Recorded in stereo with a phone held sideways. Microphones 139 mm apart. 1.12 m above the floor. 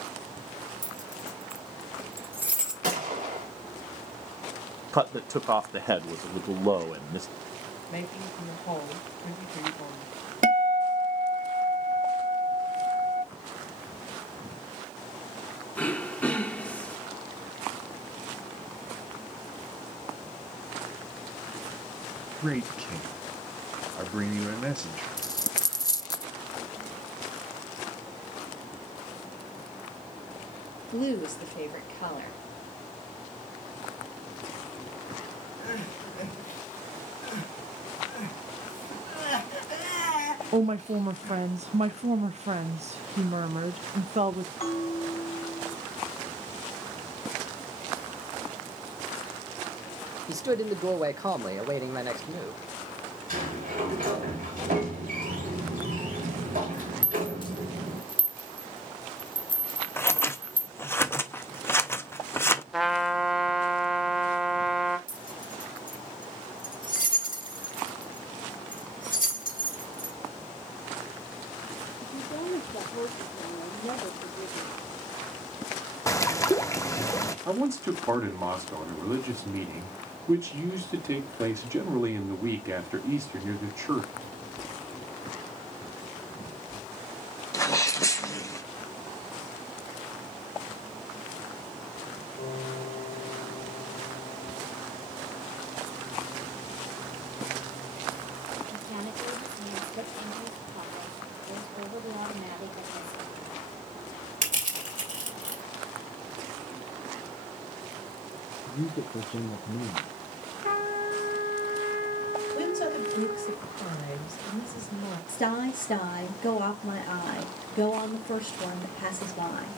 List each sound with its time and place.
0.8 s keys jangling: 70° right (ahead or behind), 1.0 m; by 2.7 s 5° right (ahead or behind), 1.4 m
2.8 s a gunshot: 80° right, 4 m
4.9 s a man speaking: 20° right (ahead or behind), 0.5 m
7.9 s a woman speaking: 60° left (ahead or behind), 1.8 m
10.4 s a guitar: 70° right (ahead or behind), 0.6 m
15.8 s throat clearing: 10° left (ahead or behind), 0.8 m
22.4 s a man speaking: 5° right (ahead or behind), 0.6 m
25.2 s a dropped coin: 25° left (ahead or behind), 0.5 m
30.9 s a woman speaking: 70° left (ahead or behind), 1.8 m
35.6 s crying: 65° left (ahead or behind), 1.6 m
40.5 s a woman speaking: 55° right (ahead or behind), 0.6 m
44.6 s a bell: 55° left (ahead or behind), 3 m
50.3 s a man speaking: 25° right (ahead or behind), 0.8 m
53.3 s a sliding door: 80° right, 5 m
57.0 s a rattle: 35° left (ahead or behind), 0.9 m
60.0 s scissors: 15° left (ahead or behind), 0.5 m
62.7 s a trumpet: centre (ahead or behind), 1.2 m
65.1 s keys jangling: 85° left, 2.5 m
72.0 s a woman speaking: 80° left, 2.5 m
76.1 s a bird: 20° left (ahead or behind), 0.7 m
77.5 s a man speaking: 20° right (ahead or behind), 1.7 m
84.2 s a cupboard door: 80° right, 3 m
87.5 s a sneeze: 20° left (ahead or behind), 1.0 m
92.4 s a piano: 80° left, 3.5 m
98.7 s a woman speaking: 85° right, 3 m
104.4 s crushing: 60° right (ahead or behind), 3 m
108.7 s a man speaking: 40° left (ahead or behind), 0.8 m
110.6 s a trumpet: 80° right, 1.9 m
112.5 s a woman speaking: 80° left, 3.5 m
115.3 s a woman speaking: 75° left (ahead or behind), 1.8 m